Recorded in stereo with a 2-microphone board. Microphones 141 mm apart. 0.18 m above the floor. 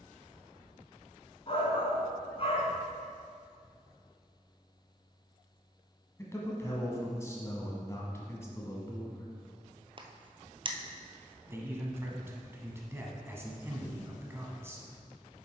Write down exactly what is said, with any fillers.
Picked up a pebble from the snow and knocked against the low door. They even threatened to put him to death as an enemy of the gods.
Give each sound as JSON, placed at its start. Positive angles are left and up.
{"t": 1.5, "sound": "a shout", "side_deg": 45, "distance_m": 1.8}
{"t": 6.2, "sound": "a man speaking", "side_deg": 20, "distance_m": 1.5}
{"t": 10.0, "sound": "a crack", "side_deg": -40, "distance_m": 0.7}
{"t": 11.5, "sound": "a man speaking", "side_deg": -20, "distance_m": 1.0}